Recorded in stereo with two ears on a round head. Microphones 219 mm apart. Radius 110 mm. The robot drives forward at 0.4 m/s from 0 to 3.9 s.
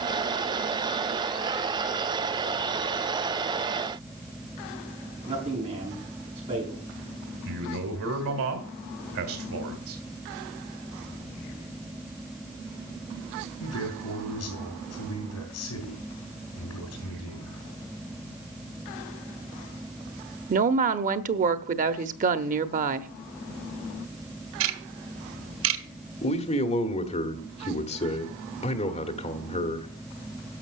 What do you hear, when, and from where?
5.3 s a man speaking: 25° right (ahead or behind), 5.5 m
7.5 s a man speaking: 60° right (ahead or behind), 1.9 m
13.6 s a man speaking: 70° left (ahead or behind), 5 m
20.5 s a woman speaking: 35° right (ahead or behind), 0.7 m
24.6 s ticking: 60° right (ahead or behind), 1.4 m
26.2 s a man speaking: 25° left (ahead or behind), 1.4 m